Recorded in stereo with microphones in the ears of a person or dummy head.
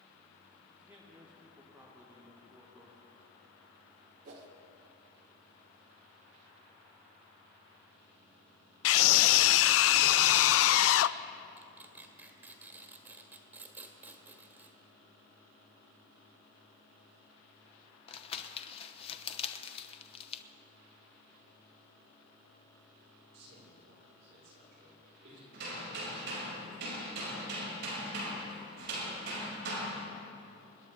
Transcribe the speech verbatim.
Can't nurse people properly when they're foreclosed.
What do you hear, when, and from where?
0.7 s a man speaking: 5° right (ahead or behind), 1.2 m; by 3.2 s 10° right (ahead or behind), 2.5 m
4.2 s a whoosh: 50° right (ahead or behind), 1.3 m
8.8 s a scream: 75° left (ahead or behind), 0.6 m
11.6 s tearing paper: 10° right (ahead or behind), 1.6 m
18.1 s crumpling: 35° left (ahead or behind), 0.9 m
23.3 s a man speaking: 50° right (ahead or behind), 5.5 m
25.5 s hammering: 60° right (ahead or behind), 5 m